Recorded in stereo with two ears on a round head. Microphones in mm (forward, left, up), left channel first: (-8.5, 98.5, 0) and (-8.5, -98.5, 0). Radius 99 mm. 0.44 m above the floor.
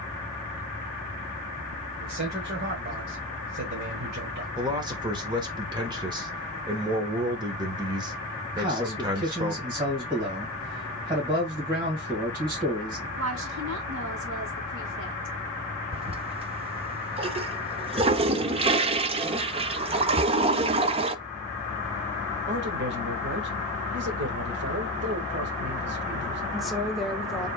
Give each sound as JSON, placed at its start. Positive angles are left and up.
{"t": 2.0, "sound": "a man speaking", "side_deg": -45, "distance_m": 1.8}
{"t": 4.6, "sound": "a man speaking", "side_deg": -20, "distance_m": 1.4}
{"t": 8.6, "sound": "a man speaking", "side_deg": -25, "distance_m": 2.5}
{"t": 13.2, "sound": "a woman speaking", "side_deg": -75, "distance_m": 2.5}
{"t": 15.9, "sound": "a toilet flushing", "side_deg": -25, "distance_m": 0.5}
{"t": 22.4, "sound": "a man speaking", "side_deg": -50, "distance_m": 1.5}
{"t": 26.5, "sound": "a woman speaking", "side_deg": 0, "distance_m": 0.8}